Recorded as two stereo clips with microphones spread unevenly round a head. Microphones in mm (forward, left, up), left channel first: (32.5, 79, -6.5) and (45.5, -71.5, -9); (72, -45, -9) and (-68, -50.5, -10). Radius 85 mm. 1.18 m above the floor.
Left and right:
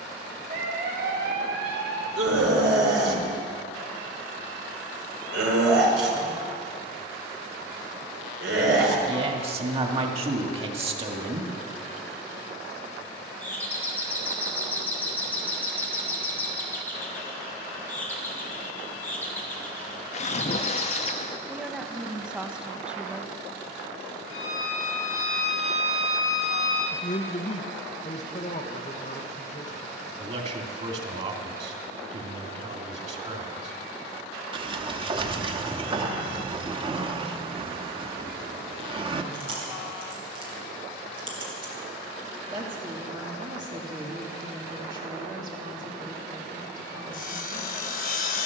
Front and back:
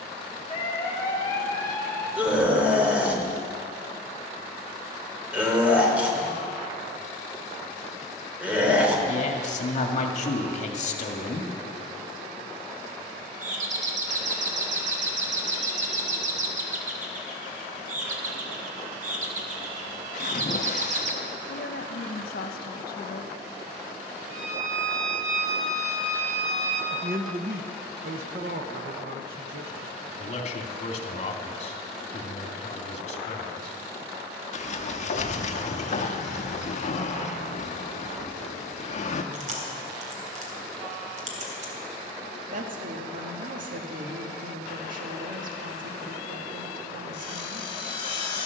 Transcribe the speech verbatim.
Yes, and have my jewel case stolen. We are not eating Sasquatch here. At the end of the week, I was cut off by the election judgment. Election first in office, given their county's experience. That's pretty fun. I was thinking maybe we could make sure vice president.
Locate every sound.
0.5 s a scream: 40° right, 1.6 m; by 2.1 s 80° right, 2.5 m
2.2 s a scream: 100° right, 3.5 m
9.1 s a woman speaking: 35° right, 1.9 m
13.4 s a doorbell: 170° left, 1.3 m
20.1 s a splash: 50° left, 0.5 m
21.5 s a woman speaking: 5° right, 1.2 m
24.3 s a violin: 155° left, 3.5 m
26.9 s a man speaking: 145° left, 1.2 m
30.2 s a man speaking: 40° right, 2.5 m
34.5 s a sliding door: 30° right, 1.0 m
39.3 s chewing: 145° right, 3 m
42.5 s a woman speaking: 155° right, 2.0 m
47.1 s sawing: 65° left, 1.1 m